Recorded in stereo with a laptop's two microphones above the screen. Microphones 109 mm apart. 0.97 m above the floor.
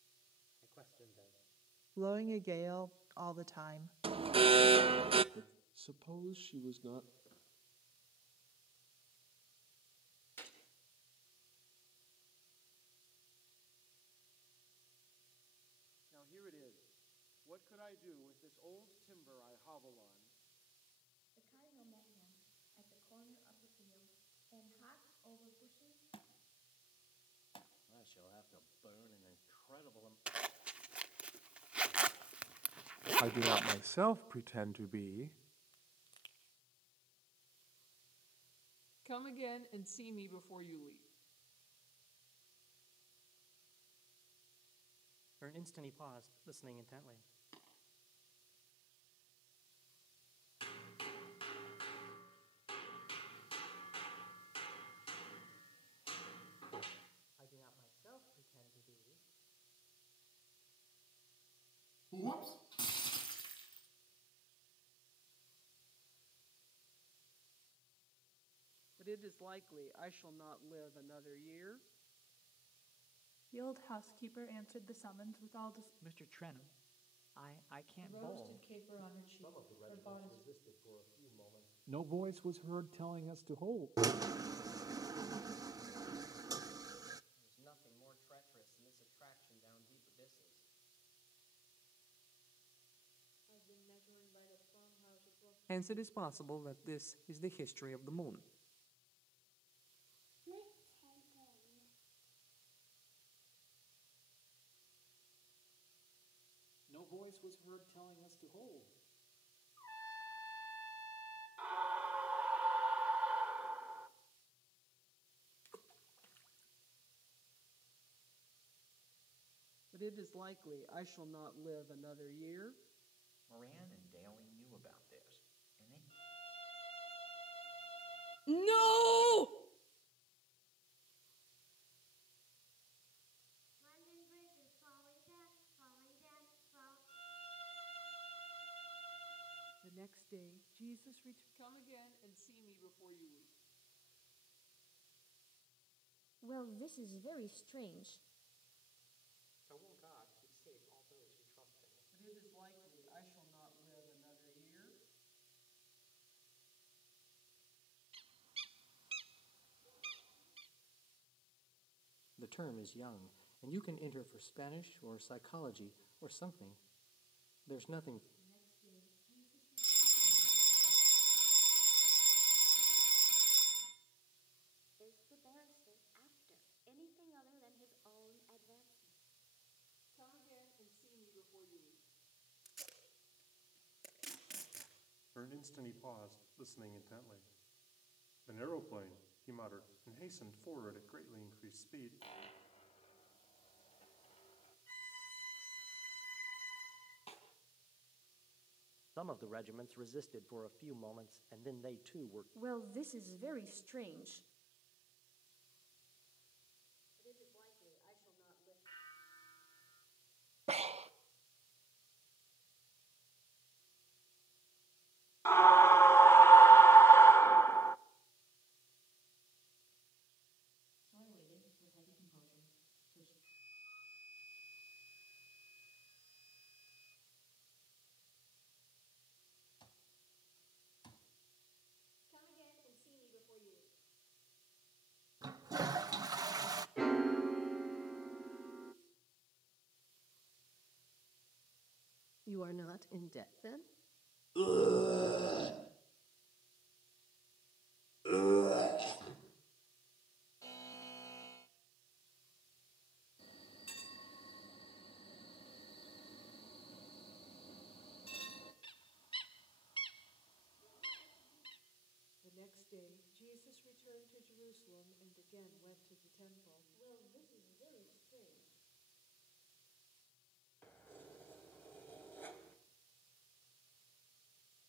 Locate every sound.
0.6 s a man speaking: 5° left (ahead or behind), 3 m
2.0 s a woman speaking: 30° right (ahead or behind), 0.7 m
4.0 s an alarm: 60° right (ahead or behind), 0.7 m
5.3 s a man speaking: 60° right (ahead or behind), 1.0 m
7.2 s a squeak: 55° left (ahead or behind), 3.5 m
10.4 s a gunshot: 20° left (ahead or behind), 3 m
16.1 s a man speaking: 5° right (ahead or behind), 2 m
21.4 s a woman speaking: 20° left (ahead or behind), 6 m
26.1 s a thud: 55° left (ahead or behind), 1.4 m
27.9 s a man speaking: 45° left (ahead or behind), 1.6 m
30.3 s a zipper: 10° right (ahead or behind), 1.2 m
33.2 s a man speaking: 25° right (ahead or behind), 0.6 m
35.7 s a pop: 45° left (ahead or behind), 2 m
39.0 s a woman speaking: 65° left (ahead or behind), 1.2 m
45.4 s a man speaking: centre (ahead or behind), 0.6 m
47.5 s tapping: 25° left (ahead or behind), 6.5 m
50.6 s hammering: 55° left (ahead or behind), 2.5 m
57.4 s a man speaking: 20° left (ahead or behind), 3 m
62.1 s breaking glass: 45° left (ahead or behind), 3.5 m
69.0 s a woman speaking: 15° right (ahead or behind), 0.9 m
73.5 s a woman speaking: 25° left (ahead or behind), 1.4 m
76.0 s a man speaking: 10° left (ahead or behind), 0.7 m
78.0 s a woman speaking: 75° left (ahead or behind), 5 m
79.4 s a man speaking: 70° left (ahead or behind), 4 m
81.9 s a man speaking: 75° right (ahead or behind), 0.6 m
84.0 s a drill: 35° right (ahead or behind), 0.8 m
87.4 s a man speaking: 35° left (ahead or behind), 4.5 m
93.5 s a woman speaking: 75° left (ahead or behind), 2.5 m
95.7 s a man speaking: 25° left (ahead or behind), 0.8 m
100.5 s a child speaking: 70° right (ahead or behind), 1.5 m
106.9 s a man speaking: 75° left (ahead or behind), 3 m
109.8 s a trumpet: 30° left (ahead or behind), 3.5 m
111.6 s a scream: 15° right (ahead or behind), 3 m
115.7 s a splash: 20° left (ahead or behind), 1.7 m
119.9 s a woman speaking: 35° right (ahead or behind), 1.0 m
123.5 s a man speaking: centre (ahead or behind), 6 m
126.1 s a violin: 70° left (ahead or behind), 1.2 m
128.5 s a shout: 65° left (ahead or behind), 0.7 m
133.8 s singing: 10° right (ahead or behind), 10 m
137.1 s a violin: 70° left (ahead or behind), 2.5 m
139.8 s a woman speaking: 15° right (ahead or behind), 0.7 m
141.6 s a woman speaking: 60° left (ahead or behind), 2.5 m
146.4 s a woman speaking: 45° left (ahead or behind), 0.9 m
149.6 s a man speaking: 10° left (ahead or behind), 4 m
152.1 s a woman speaking: 5° right (ahead or behind), 6 m
158.1 s a bird: 65° right (ahead or behind), 0.5 m
162.4 s a man speaking: 55° left (ahead or behind), 1.0 m
168.4 s a woman speaking: 85° left, 7.5 m
169.8 s a fire alarm: 55° right (ahead or behind), 1.9 m
175.0 s a woman speaking: 15° right (ahead or behind), 3.5 m
180.1 s a woman speaking: 50° left (ahead or behind), 3.5 m
182.7 s tape being pulled: 5° right (ahead or behind), 5.5 m
185.3 s a man speaking: 30° left (ahead or behind), 1.9 m
192.2 s a dropped coin: 70° left (ahead or behind), 1.8 m
194.9 s a violin: 20° left (ahead or behind), 6 m
197.3 s a snare drum: 75° left (ahead or behind), 3.5 m
199.2 s a man speaking: 5° right (ahead or behind), 1.1 m
202.6 s a woman speaking: 20° right (ahead or behind), 2 m
207.2 s a woman speaking: 35° left (ahead or behind), 3.5 m
208.8 s a bell: 45° left (ahead or behind), 3 m
210.7 s breathing: 80° right, 0.9 m
215.4 s a scream: 25° left (ahead or behind), 0.6 m
221.1 s a woman speaking: 45° left (ahead or behind), 7.5 m
223.4 s a flute: 65° left (ahead or behind), 1.2 m
229.8 s an alarm clock: 45° left (ahead or behind), 2.5 m
232.3 s a woman speaking: 65° left (ahead or behind), 3.5 m
235.4 s a toilet flushing: 35° right (ahead or behind), 0.8 m
237.0 s a piano: centre (ahead or behind), 1.2 m
242.5 s a woman speaking: 25° left (ahead or behind), 1.0 m
244.6 s a scream: 55° left (ahead or behind), 2.5 m
250.6 s a buzzer: 30° left (ahead or behind), 0.5 m
253.4 s a bell: 60° left (ahead or behind), 1.6 m
258.8 s a bird: 50° left (ahead or behind), 0.8 m
262.4 s a woman speaking: 65° left (ahead or behind), 3.5 m
266.9 s a woman speaking: 75° left (ahead or behind), 4 m
270.8 s keys jangling: 15° left (ahead or behind), 4 m